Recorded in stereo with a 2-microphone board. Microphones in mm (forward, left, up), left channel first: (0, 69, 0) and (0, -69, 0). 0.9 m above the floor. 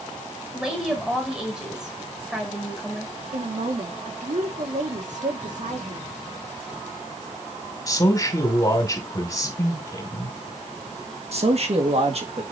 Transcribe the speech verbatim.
Lady of all the ages, cried the newcomer. In a moment, a beautiful lady stood beside him. Sociologically speaking, sociologically,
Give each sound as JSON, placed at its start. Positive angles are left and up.
{"t": 0.5, "sound": "a woman speaking", "side_deg": -5, "distance_m": 3.5}
{"t": 3.3, "sound": "a woman speaking", "side_deg": -70, "distance_m": 1.8}
{"t": 7.9, "sound": "a man speaking", "side_deg": 30, "distance_m": 2.5}
{"t": 11.3, "sound": "a man speaking", "side_deg": -50, "distance_m": 1.6}